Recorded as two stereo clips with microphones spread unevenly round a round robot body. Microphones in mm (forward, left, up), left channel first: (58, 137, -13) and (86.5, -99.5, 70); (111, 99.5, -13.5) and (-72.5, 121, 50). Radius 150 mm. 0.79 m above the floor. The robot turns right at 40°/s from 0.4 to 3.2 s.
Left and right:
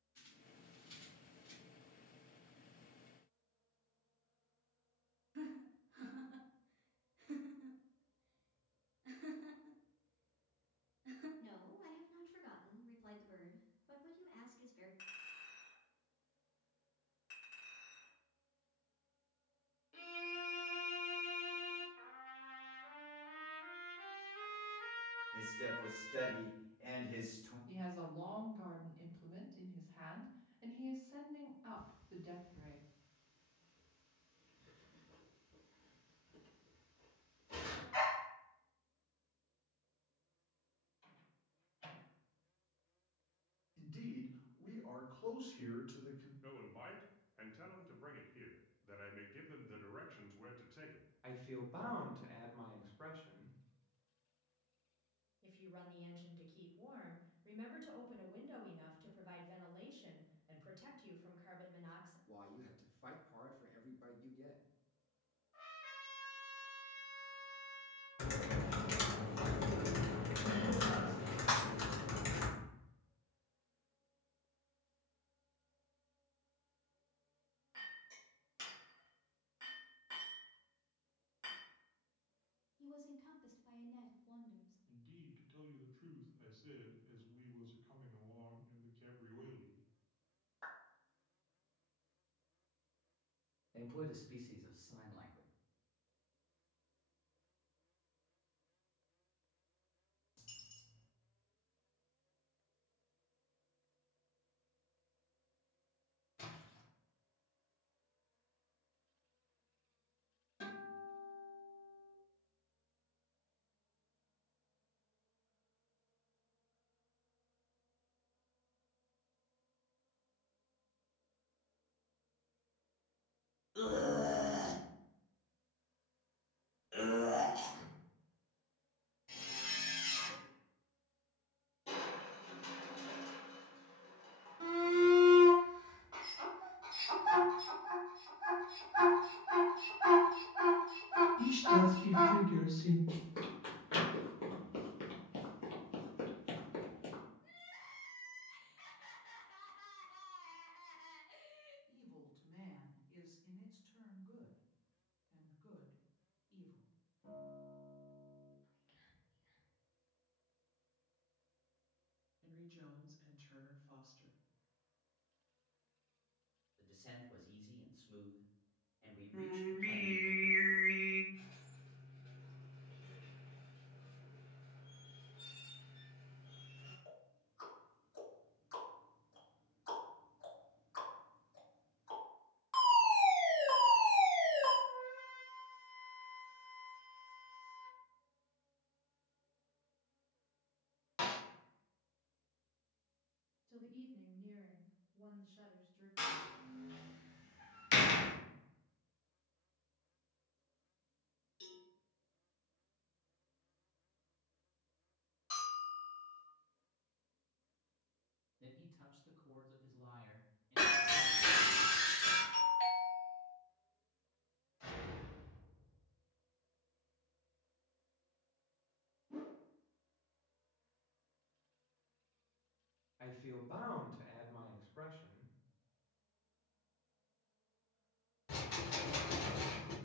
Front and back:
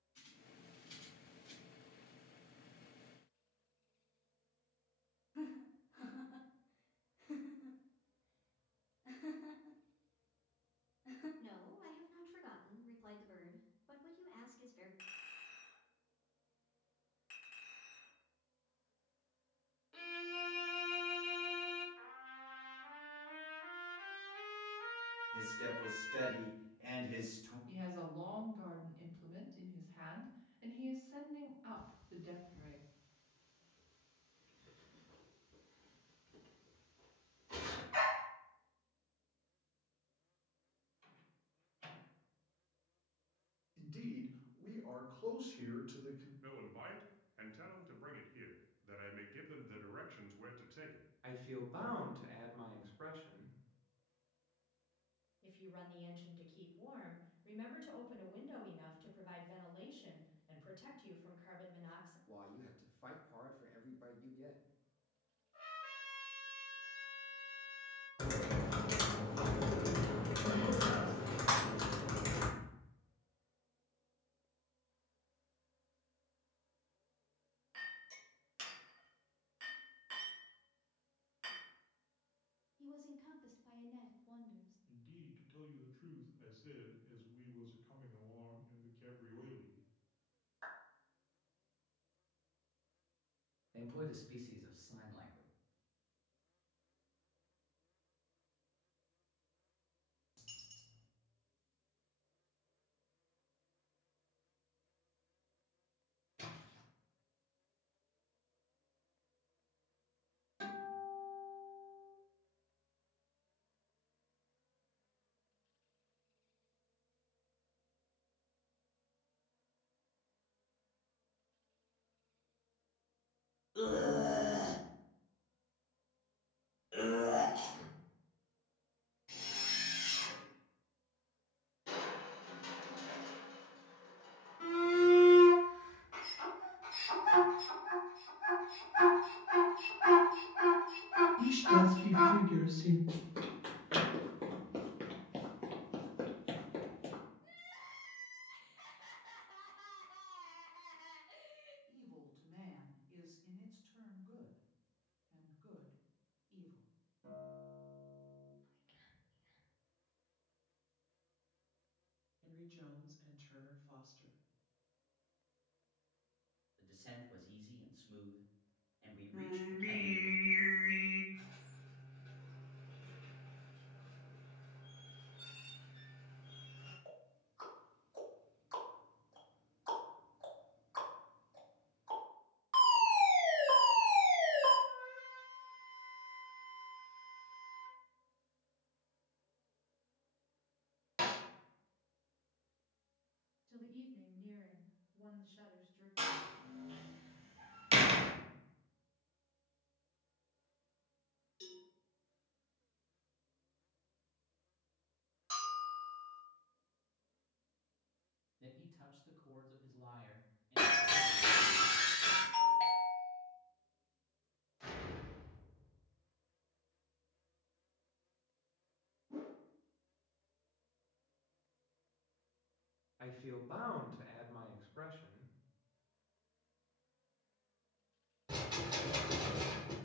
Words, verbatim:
No, I have not forgotten, replied the bird. But what you ask is very. His step was steady, and his tone. He has a long garden implement in his hand, and he is sending up the death ray. Indeed, we are close here to the. Con- Fill and bite, and tell him to bring it here, that I may give them the directions where to take it. I feel bound to add my expression. If you run the engine to keep warm, remember to open a window enough to provide ventilation and protect you from carbon monoxide. Why, you have to fight hard for every bite you get. He was encompassed by a net of wonders. Indeed, to tell you the truth, I said, as we was coming along in the cabriolet. They employed a species of sign language. Ugh. Ugh. Each dusky figure seemed. Evil to man is in its turn good, and good evil. Henry Jones and Turner Foster. The descent was easy and smooth, and we reached the plain. Till the evening nearing, one shudders drooping. Then he touched the chords of his lyre, and I feel bound to add my expression.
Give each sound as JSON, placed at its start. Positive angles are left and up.
{"t": 0.1, "sound": "a bird", "azimuth_deg": 25, "distance_m": 1.6}
{"t": 5.3, "sound": "laughter", "azimuth_deg": -35, "distance_m": 0.6}
{"t": 11.4, "sound": "a woman speaking", "azimuth_deg": 60, "distance_m": 1.4}
{"t": 15.0, "sound": "a clink", "azimuth_deg": 45, "distance_m": 1.1}
{"t": 19.9, "sound": "a violin", "azimuth_deg": 65, "distance_m": 0.7}
{"t": 22.0, "sound": "a trumpet", "azimuth_deg": 170, "distance_m": 0.9}
{"t": 25.3, "sound": "a man speaking", "azimuth_deg": 160, "distance_m": 1.4}
{"t": 27.7, "sound": "a woman speaking", "azimuth_deg": 180, "distance_m": 0.8}
{"t": 31.8, "sound": "cutlery clinking", "azimuth_deg": 170, "distance_m": 1.0}
{"t": 37.9, "sound": "a dog barking", "azimuth_deg": 120, "distance_m": 1.4}
{"t": 41.0, "sound": "a microwave", "azimuth_deg": 115, "distance_m": 1.8}
{"t": 43.8, "sound": "a man speaking", "azimuth_deg": 110, "distance_m": 1.6}
{"t": 46.4, "sound": "a man speaking", "azimuth_deg": 160, "distance_m": 0.5}
{"t": 51.2, "sound": "a man speaking", "azimuth_deg": 170, "distance_m": 0.7}
{"t": 55.4, "sound": "a woman speaking", "azimuth_deg": 10, "distance_m": 1.0}
{"t": 62.3, "sound": "a man speaking", "azimuth_deg": 65, "distance_m": 1.1}
{"t": 65.5, "sound": "a trumpet", "azimuth_deg": 60, "distance_m": 1.2}
{"t": 68.2, "sound": "typing on a keyboard", "azimuth_deg": 70, "distance_m": 0.8}
{"t": 71.5, "sound": "breaking glass", "azimuth_deg": 160, "distance_m": 1.1}
{"t": 77.7, "sound": "a clink", "azimuth_deg": -170, "distance_m": 0.7}
{"t": 82.8, "sound": "a woman speaking", "azimuth_deg": 70, "distance_m": 1.6}
{"t": 84.9, "sound": "a man speaking", "azimuth_deg": 0, "distance_m": 1.2}
{"t": 90.6, "sound": "a clap", "azimuth_deg": 170, "distance_m": 1.0}
{"t": 93.7, "sound": "a man speaking", "azimuth_deg": 155, "distance_m": 1.0}
{"t": 100.4, "sound": "a dropped coin", "azimuth_deg": 95, "distance_m": 1.8}
{"t": 106.4, "sound": "a splash", "azimuth_deg": 110, "distance_m": 1.3}
{"t": 110.6, "sound": "a guitar", "azimuth_deg": 170, "distance_m": 1.0}
{"t": 123.8, "sound": "a scream", "azimuth_deg": 25, "distance_m": 1.2}
{"t": 129.3, "sound": "a zipper", "azimuth_deg": 35, "distance_m": 1.4}
{"t": 131.9, "sound": "crushing", "azimuth_deg": 20, "distance_m": 0.7}
{"t": 134.6, "sound": "a shout", "azimuth_deg": 0, "distance_m": 0.9}
{"t": 141.4, "sound": "a woman speaking", "azimuth_deg": 135, "distance_m": 1.6}
{"t": 143.1, "sound": "running footsteps", "azimuth_deg": 175, "distance_m": 1.5}
{"t": 147.4, "sound": "crying", "azimuth_deg": 90, "distance_m": 0.8}
{"t": 151.9, "sound": "a woman speaking", "azimuth_deg": 115, "distance_m": 1.5}
{"t": 157.2, "sound": "a guitar", "azimuth_deg": 130, "distance_m": 1.0}
{"t": 158.6, "sound": "whispering", "azimuth_deg": 115, "distance_m": 0.8}
{"t": 162.4, "sound": "a woman speaking", "azimuth_deg": -140, "distance_m": 1.0}
{"t": 166.8, "sound": "a man speaking", "azimuth_deg": 160, "distance_m": 1.4}
{"t": 169.3, "sound": "singing", "azimuth_deg": 35, "distance_m": 0.6}
{"t": 171.3, "sound": "a squeak", "azimuth_deg": 160, "distance_m": 0.7}
{"t": 177.1, "sound": "ticking", "azimuth_deg": 95, "distance_m": 1.7}
{"t": 182.7, "sound": "a fire alarm", "azimuth_deg": 165, "distance_m": 1.8}
{"t": 184.9, "sound": "a flute", "azimuth_deg": 25, "distance_m": 1.0}
{"t": 191.2, "sound": "a snare drum", "azimuth_deg": 125, "distance_m": 0.8}
{"t": 193.7, "sound": "a woman speaking", "azimuth_deg": 175, "distance_m": 0.9}
{"t": 196.2, "sound": "a door slam", "azimuth_deg": 100, "distance_m": 0.6}
{"t": 201.6, "sound": "a cowbell", "azimuth_deg": 35, "distance_m": 1.5}
{"t": 205.5, "sound": "a bell", "azimuth_deg": 150, "distance_m": 0.9}
{"t": 208.6, "sound": "a man speaking", "azimuth_deg": -155, "distance_m": 0.9}
{"t": 210.8, "sound": "breaking glass", "azimuth_deg": 60, "distance_m": 1.2}
{"t": 212.5, "sound": "a doorbell", "azimuth_deg": -45, "distance_m": 1.1}
{"t": 214.8, "sound": "an explosion", "azimuth_deg": 85, "distance_m": 1.1}
{"t": 219.3, "sound": "a whoosh", "azimuth_deg": 70, "distance_m": 0.5}
{"t": 223.2, "sound": "a man speaking", "azimuth_deg": 110, "distance_m": 1.1}
{"t": 228.5, "sound": "a rattle", "azimuth_deg": 120, "distance_m": 0.6}